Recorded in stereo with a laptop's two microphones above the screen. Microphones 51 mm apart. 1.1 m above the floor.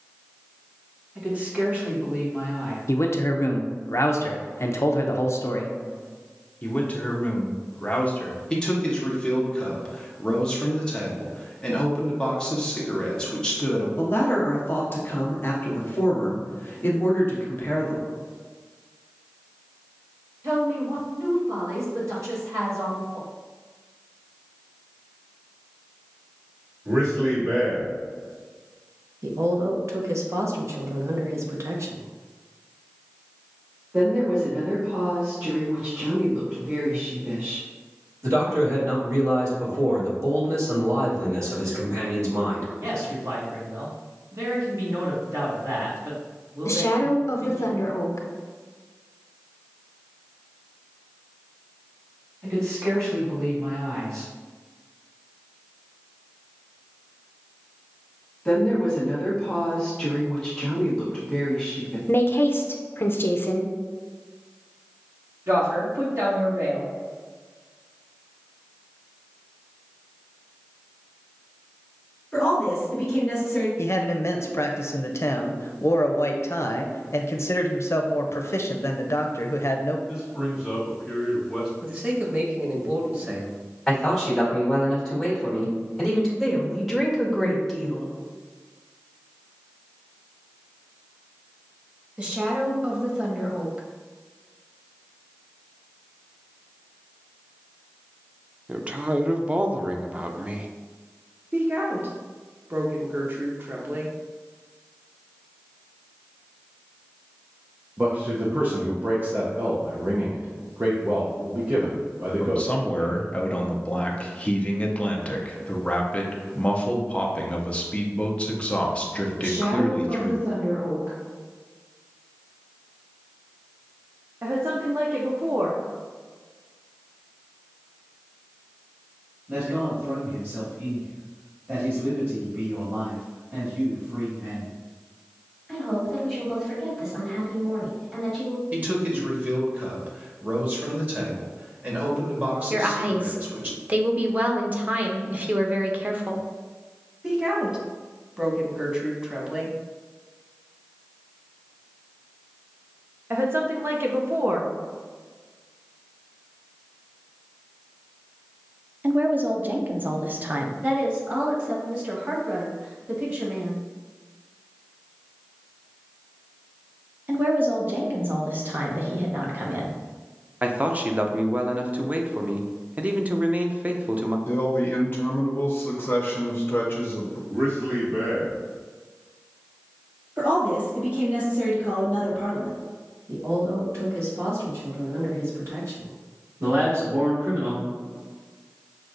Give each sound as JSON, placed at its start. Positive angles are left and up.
{"t": 1.1, "sound": "a man speaking", "side_deg": -30, "distance_m": 1.1}
{"t": 2.9, "sound": "a man speaking", "side_deg": 65, "distance_m": 0.5}
{"t": 6.6, "sound": "a man speaking", "side_deg": 30, "distance_m": 0.7}
{"t": 8.5, "sound": "a man speaking", "side_deg": 15, "distance_m": 0.8}
{"t": 14.0, "sound": "a man speaking", "side_deg": 45, "distance_m": 0.9}
{"t": 20.4, "sound": "a woman speaking", "side_deg": -80, "distance_m": 1.7}
{"t": 26.9, "sound": "a man speaking", "side_deg": -85, "distance_m": 1.9}
{"t": 29.2, "sound": "a woman speaking", "side_deg": -70, "distance_m": 0.7}
{"t": 33.9, "sound": "a woman speaking", "side_deg": -50, "distance_m": 1.5}
{"t": 38.2, "sound": "a man speaking", "side_deg": -80, "distance_m": 1.7}
{"t": 42.8, "sound": "a man speaking", "side_deg": -70, "distance_m": 1.6}
{"t": 46.6, "sound": "a woman speaking", "side_deg": 70, "distance_m": 0.6}
{"t": 52.4, "sound": "a man speaking", "side_deg": -85, "distance_m": 1.9}
{"t": 58.5, "sound": "a woman speaking", "side_deg": 15, "distance_m": 1.1}
{"t": 62.1, "sound": "a woman speaking", "side_deg": 45, "distance_m": 0.5}
{"t": 65.5, "sound": "a woman speaking", "side_deg": -70, "distance_m": 1.7}
{"t": 72.3, "sound": "a woman speaking", "side_deg": 10, "distance_m": 1.4}
{"t": 73.8, "sound": "a man speaking", "side_deg": 60, "distance_m": 0.6}
{"t": 80.1, "sound": "a man speaking", "side_deg": -10, "distance_m": 1.5}
{"t": 81.8, "sound": "a man speaking", "side_deg": -35, "distance_m": 1.2}
{"t": 83.9, "sound": "a man speaking", "side_deg": 5, "distance_m": 1.5}
{"t": 86.4, "sound": "a woman speaking", "side_deg": 0, "distance_m": 0.8}
{"t": 92.2, "sound": "a woman speaking", "side_deg": -30, "distance_m": 1.2}
{"t": 98.7, "sound": "a man speaking", "side_deg": -25, "distance_m": 0.5}
{"t": 101.5, "sound": "a woman speaking", "side_deg": -45, "distance_m": 0.7}
{"t": 108.0, "sound": "a man speaking", "side_deg": -40, "distance_m": 0.7}
{"t": 112.4, "sound": "a man speaking", "side_deg": 25, "distance_m": 0.5}
{"t": 119.4, "sound": "a woman speaking", "side_deg": -55, "distance_m": 0.9}
{"t": 124.4, "sound": "a woman speaking", "side_deg": -60, "distance_m": 0.6}
{"t": 129.5, "sound": "a man speaking", "side_deg": -45, "distance_m": 1.8}
{"t": 135.7, "sound": "a woman speaking", "side_deg": 0, "distance_m": 1.6}
{"t": 138.7, "sound": "a man speaking", "side_deg": -35, "distance_m": 1.3}
{"t": 142.7, "sound": "a woman speaking", "side_deg": -35, "distance_m": 0.7}
{"t": 147.2, "sound": "a woman speaking", "side_deg": -20, "distance_m": 1.2}
{"t": 153.3, "sound": "a woman speaking", "side_deg": -50, "distance_m": 0.6}
{"t": 159.0, "sound": "a woman speaking", "side_deg": -40, "distance_m": 0.5}
{"t": 160.8, "sound": "a woman speaking", "side_deg": -40, "distance_m": 1.6}
{"t": 167.3, "sound": "a woman speaking", "side_deg": -40, "distance_m": 0.8}
{"t": 170.6, "sound": "a man speaking", "side_deg": -30, "distance_m": 0.5}
{"t": 174.5, "sound": "a man speaking", "side_deg": 40, "distance_m": 0.7}
{"t": 177.5, "sound": "a man speaking", "side_deg": -60, "distance_m": 1.5}
{"t": 180.4, "sound": "a woman speaking", "side_deg": -25, "distance_m": 1.4}
{"t": 183.3, "sound": "a woman speaking", "side_deg": -60, "distance_m": 1.6}
{"t": 186.6, "sound": "a man speaking", "side_deg": -60, "distance_m": 1.7}